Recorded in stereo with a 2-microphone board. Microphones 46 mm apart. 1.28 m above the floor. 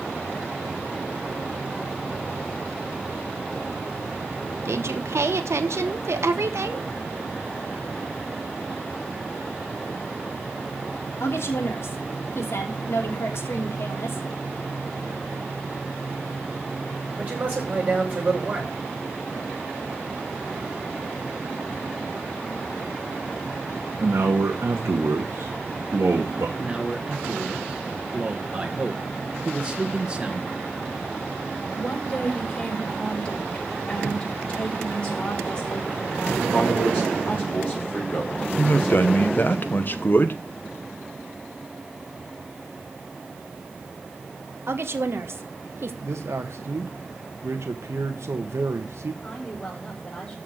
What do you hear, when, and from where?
4.7 s a woman speaking: 70° right (ahead or behind), 1.3 m
11.2 s a woman speaking: 65° left (ahead or behind), 3 m
17.2 s a man speaking: 35° right (ahead or behind), 6.5 m
24.0 s a man speaking: 70° right (ahead or behind), 1.8 m
26.6 s a man speaking: 20° right (ahead or behind), 1.6 m
31.8 s a woman speaking: 30° left (ahead or behind), 5 m
36.4 s a man speaking: 35° left (ahead or behind), 4 m
38.6 s a man speaking: 45° left (ahead or behind), 1.1 m
44.7 s a woman speaking: 65° right (ahead or behind), 1.4 m
46.0 s a man speaking: 75° right (ahead or behind), 1.3 m
49.2 s a woman speaking: 15° left (ahead or behind), 5 m